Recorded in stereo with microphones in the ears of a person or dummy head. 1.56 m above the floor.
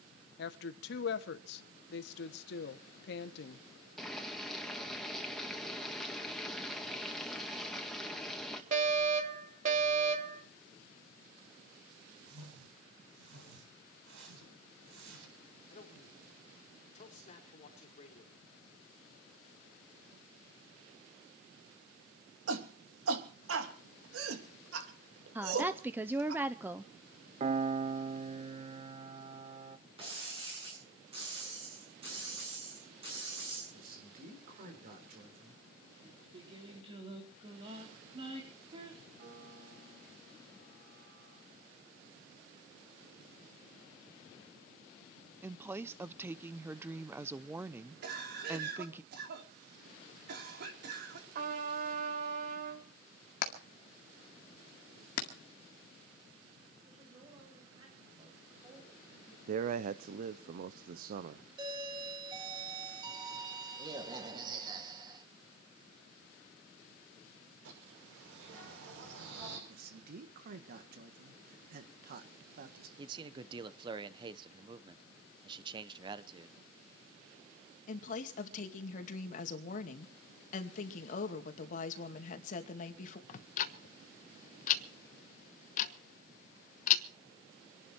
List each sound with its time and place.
0.4 s a woman speaking: 70° left (ahead or behind), 1.1 m
4.0 s boiling: 5° left (ahead or behind), 2 m
8.7 s a fire alarm: 45° right (ahead or behind), 2.5 m
12.2 s a whoosh: 85° right, 9 m
15.7 s a man speaking: 40° left (ahead or behind), 4 m
22.5 s a shout: 85° right, 3 m
25.4 s a woman speaking: 10° right (ahead or behind), 0.6 m
27.4 s a piano: 35° right (ahead or behind), 0.5 m
30.0 s breaking glass: 30° right (ahead or behind), 8.5 m
33.7 s a man speaking: 50° right (ahead or behind), 4.5 m
36.0 s singing: 30° right (ahead or behind), 4.5 m
39.2 s a piano: 45° right (ahead or behind), 6.5 m
45.4 s a woman speaking: 15° right (ahead or behind), 0.6 m
48.0 s a cough: 65° right (ahead or behind), 3.5 m
51.4 s a trumpet: 55° right (ahead or behind), 2.5 m
53.4 s hammering: 55° left (ahead or behind), 1.8 m
56.9 s a woman speaking: 30° right (ahead or behind), 8.5 m
59.5 s a man speaking: 50° right (ahead or behind), 0.6 m
61.6 s a doorbell: 25° right (ahead or behind), 2.5 m
67.7 s a bird: 80° right, 6.5 m
69.7 s a man speaking: 55° right (ahead or behind), 1.9 m
73.0 s a man speaking: 25° right (ahead or behind), 0.9 m
77.9 s a woman speaking: 50° left (ahead or behind), 2 m
83.3 s ticking: 50° left (ahead or behind), 1.1 m